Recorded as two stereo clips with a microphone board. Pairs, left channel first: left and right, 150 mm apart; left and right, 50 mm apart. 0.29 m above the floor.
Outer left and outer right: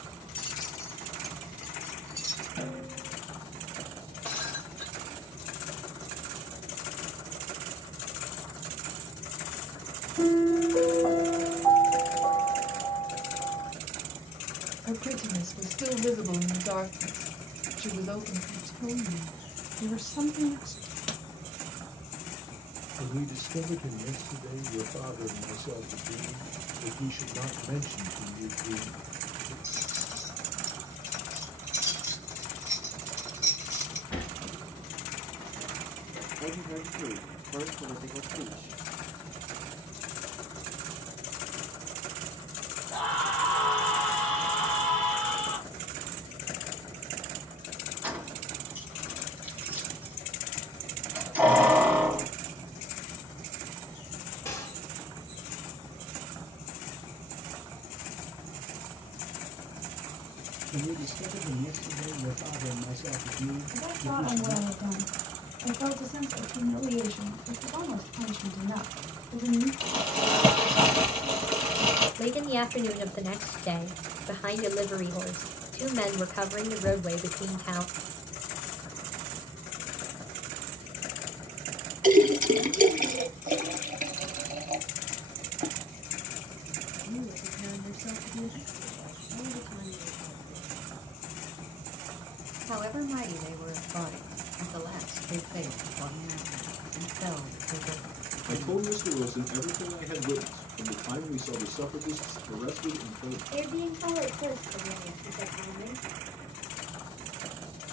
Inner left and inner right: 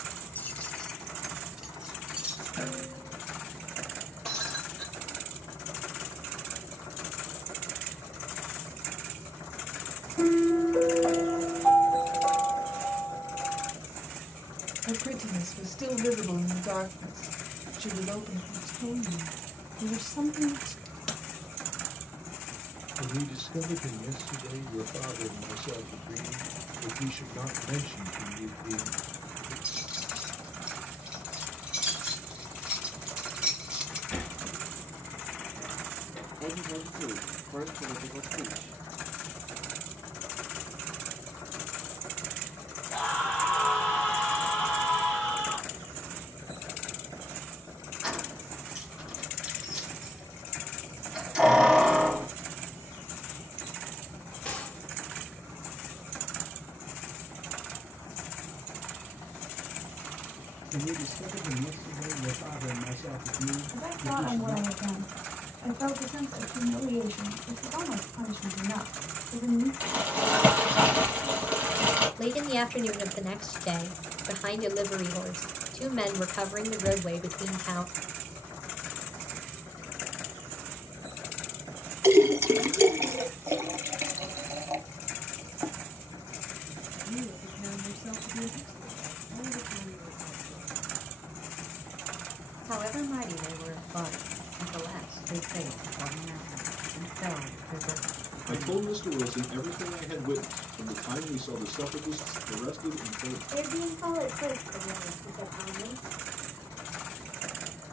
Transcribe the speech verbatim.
Her prettiness was still visible in the darkness. She was open to Tony. There was something... When we discovered him yesterday, your father and myself agreed that we should not mention to you the... eighteen thirty-three, first political speech. When we discovered him yesterday, your father and myself agreed. That's not on what I had done. I felt a sense of humiliation, which was almost punishment enough. It was a new... Late in the afternoon of the next day, behind a livery horse, two men were covering the roadway between town... You were preparing yourself to be an expert all the time you were out there. However mighty they were at fight, at the last they failed upon the mountain and fell with their burden. I told Mister Wilson everything I had witnessed from the time we saw the suffragists arrested in Claymore. They're being solid close, Cornelius, he said calmly.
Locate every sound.
0.3 s keys jangling: 40° left (ahead or behind), 1.0 m; by 2.5 s 25° right (ahead or behind), 1.9 m
2.6 s a snare drum: 20° right (ahead or behind), 3.5 m
4.2 s breaking glass: 5° left (ahead or behind), 4.5 m
10.2 s a piano: 5° left (ahead or behind), 3.5 m
14.9 s a woman speaking: centre (ahead or behind), 1.0 m
18.5 s a woman speaking: centre (ahead or behind), 1.4 m
20.9 s a crack: centre (ahead or behind), 2.5 m
23.0 s a man speaking: 20° right (ahead or behind), 0.9 m
29.6 s keys jangling: 15° right (ahead or behind), 1.6 m
34.1 s a sliding door: 10° left (ahead or behind), 2.5 m
36.4 s a man speaking: 10° right (ahead or behind), 2.0 m
42.9 s a scream: centre (ahead or behind), 3.5 m
48.0 s keys jangling: 10° right (ahead or behind), 1.7 m
54.5 s a gunshot: 20° left (ahead or behind), 1.5 m
60.7 s a man speaking: 45° right (ahead or behind), 1.8 m
63.7 s a woman speaking: 40° right (ahead or behind), 1.8 m
69.8 s crumpling: 25° right (ahead or behind), 3 m
72.2 s a woman speaking: 10° left (ahead or behind), 0.9 m
76.8 s a thud: 20° right (ahead or behind), 3 m
82.0 s a splash: 60° right (ahead or behind), 0.5 m
87.0 s a woman speaking: 5° left (ahead or behind), 4.5 m
92.7 s a woman speaking: 25° right (ahead or behind), 1.1 m
98.5 s a man speaking: 15° right (ahead or behind), 2.5 m
103.5 s a woman speaking: 50° right (ahead or behind), 1.4 m